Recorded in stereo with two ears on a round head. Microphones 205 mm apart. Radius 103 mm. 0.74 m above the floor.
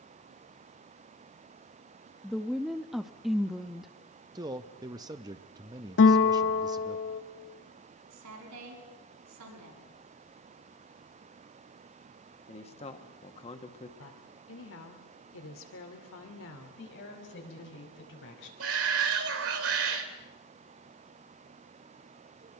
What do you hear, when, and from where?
2.2 s a woman speaking: centre (ahead or behind), 0.6 m
4.3 s a man speaking: 15° right (ahead or behind), 0.6 m
6.0 s a guitar: 55° left (ahead or behind), 0.8 m
8.1 s a woman speaking: 85° right, 7 m
12.5 s a man speaking: 25° left (ahead or behind), 1.4 m
14.0 s a woman speaking: 65° left (ahead or behind), 2.5 m
16.8 s a woman speaking: 60° left (ahead or behind), 5.5 m
18.6 s a shout: 65° right (ahead or behind), 3.5 m